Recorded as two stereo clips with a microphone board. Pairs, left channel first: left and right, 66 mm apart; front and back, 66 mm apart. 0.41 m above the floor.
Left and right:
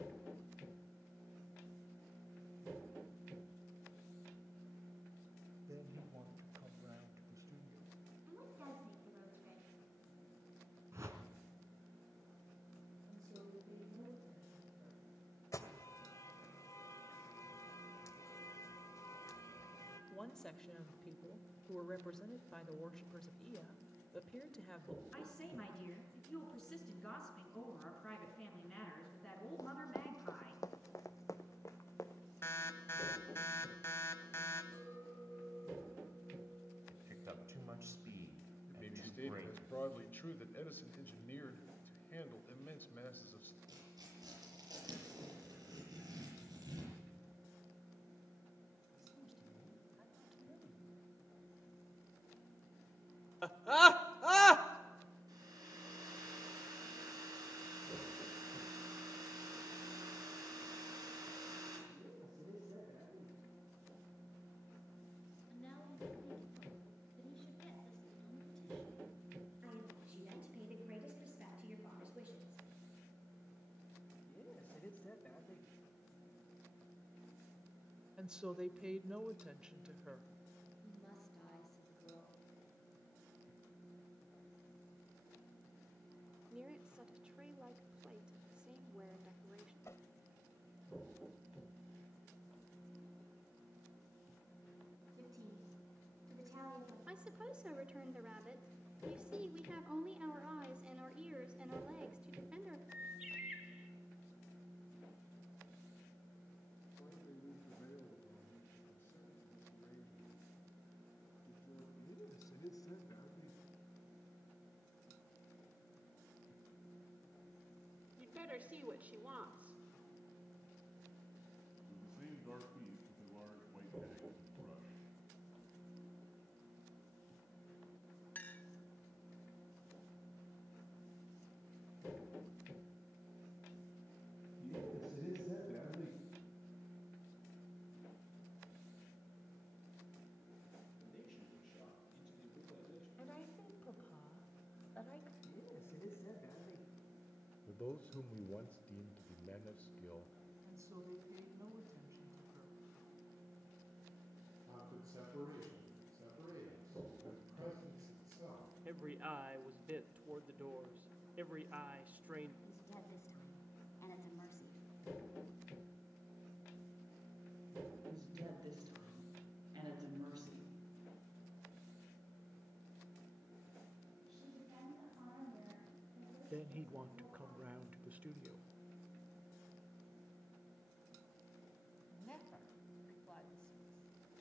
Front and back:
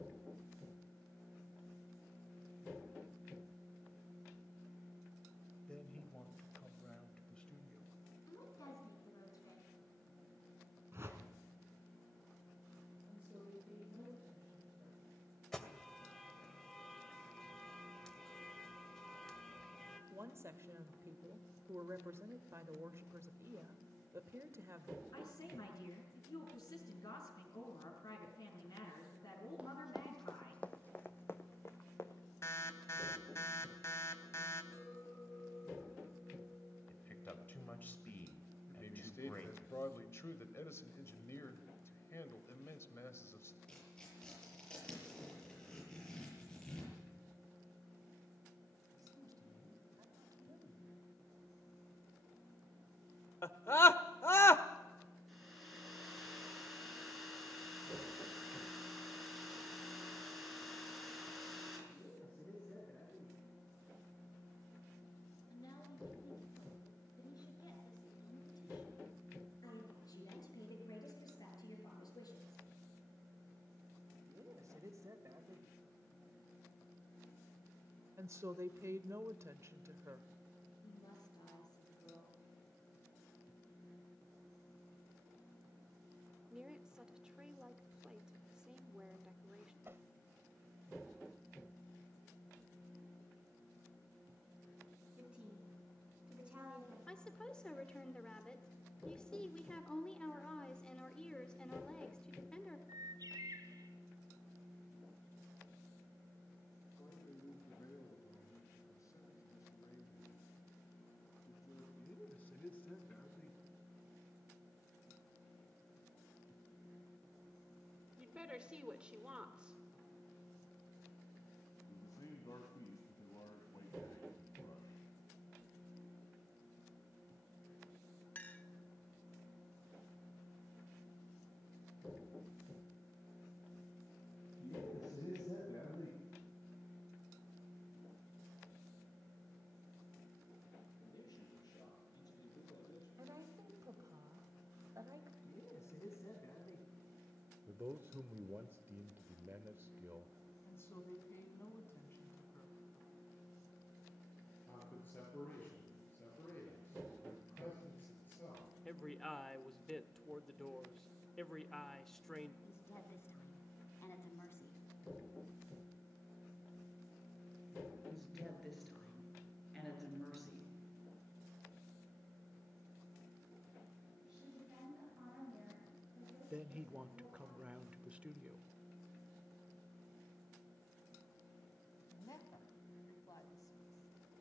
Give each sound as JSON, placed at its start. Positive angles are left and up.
{"t": 5.7, "sound": "a man speaking", "azimuth_deg": -75, "distance_m": 2.0}
{"t": 8.3, "sound": "a woman speaking", "azimuth_deg": -30, "distance_m": 4.5}
{"t": 10.9, "sound": "a whoosh", "azimuth_deg": -130, "distance_m": 2.0}
{"t": 13.1, "sound": "a woman speaking", "azimuth_deg": -110, "distance_m": 8.0}
{"t": 15.5, "sound": "an alarm", "azimuth_deg": 80, "distance_m": 2.0}
{"t": 20.1, "sound": "a woman speaking", "azimuth_deg": 170, "distance_m": 1.4}
{"t": 25.1, "sound": "a woman speaking", "azimuth_deg": 5, "distance_m": 5.5}
{"t": 29.6, "sound": "running footsteps", "azimuth_deg": 110, "distance_m": 0.9}
{"t": 32.4, "sound": "an alarm", "azimuth_deg": 40, "distance_m": 2.0}
{"t": 34.7, "sound": "a clink", "azimuth_deg": -55, "distance_m": 5.5}
{"t": 36.9, "sound": "a man speaking", "azimuth_deg": -60, "distance_m": 2.0}
{"t": 38.7, "sound": "a man speaking", "azimuth_deg": 35, "distance_m": 1.8}
{"t": 43.7, "sound": "tearing paper", "azimuth_deg": -80, "distance_m": 8.5}
{"t": 48.9, "sound": "a man speaking", "azimuth_deg": -175, "distance_m": 3.0}
{"t": 53.4, "sound": "a scream", "azimuth_deg": 10, "distance_m": 1.0}
{"t": 55.3, "sound": "a hair dryer", "azimuth_deg": -90, "distance_m": 6.0}
{"t": 61.9, "sound": "a man speaking", "azimuth_deg": -70, "distance_m": 6.5}
{"t": 65.5, "sound": "a woman speaking", "azimuth_deg": 10, "distance_m": 5.5}
{"t": 69.6, "sound": "a woman speaking", "azimuth_deg": -20, "distance_m": 9.5}
{"t": 74.2, "sound": "a man speaking", "azimuth_deg": 160, "distance_m": 2.0}
{"t": 78.2, "sound": "a woman speaking", "azimuth_deg": -165, "distance_m": 1.1}
{"t": 80.8, "sound": "a woman speaking", "azimuth_deg": 5, "distance_m": 6.0}
{"t": 86.5, "sound": "a woman speaking", "azimuth_deg": -130, "distance_m": 0.8}
{"t": 89.8, "sound": "a whoosh", "azimuth_deg": 130, "distance_m": 0.7}
{"t": 95.2, "sound": "a woman speaking", "azimuth_deg": -110, "distance_m": 4.5}
{"t": 97.1, "sound": "a woman speaking", "azimuth_deg": -50, "distance_m": 1.4}
{"t": 102.9, "sound": "a bird", "azimuth_deg": -160, "distance_m": 2.5}
{"t": 107.0, "sound": "a man speaking", "azimuth_deg": 35, "distance_m": 5.5}
{"t": 111.9, "sound": "a man speaking", "azimuth_deg": 65, "distance_m": 3.5}
{"t": 118.2, "sound": "a woman speaking", "azimuth_deg": -125, "distance_m": 1.5}
{"t": 121.9, "sound": "a man speaking", "azimuth_deg": -10, "distance_m": 2.5}
{"t": 128.3, "sound": "a clink", "azimuth_deg": 45, "distance_m": 0.8}
{"t": 134.6, "sound": "a man speaking", "azimuth_deg": -5, "distance_m": 9.0}
{"t": 141.0, "sound": "a man speaking", "azimuth_deg": -15, "distance_m": 8.0}
{"t": 143.2, "sound": "a woman speaking", "azimuth_deg": 160, "distance_m": 1.7}
{"t": 145.4, "sound": "a man speaking", "azimuth_deg": 40, "distance_m": 4.0}
{"t": 147.7, "sound": "a man speaking", "azimuth_deg": 145, "distance_m": 1.0}
{"t": 150.7, "sound": "a woman speaking", "azimuth_deg": -50, "distance_m": 4.0}
{"t": 154.7, "sound": "a man speaking", "azimuth_deg": -65, "distance_m": 7.5}
{"t": 158.8, "sound": "a man speaking", "azimuth_deg": -80, "distance_m": 1.0}
{"t": 162.6, "sound": "a woman speaking", "azimuth_deg": 45, "distance_m": 3.5}
{"t": 168.1, "sound": "a woman speaking", "azimuth_deg": -90, "distance_m": 7.0}
{"t": 174.2, "sound": "a woman speaking", "azimuth_deg": -105, "distance_m": 8.0}
{"t": 176.5, "sound": "a man speaking", "azimuth_deg": -130, "distance_m": 0.9}
{"t": 182.1, "sound": "a woman speaking", "azimuth_deg": 15, "distance_m": 2.5}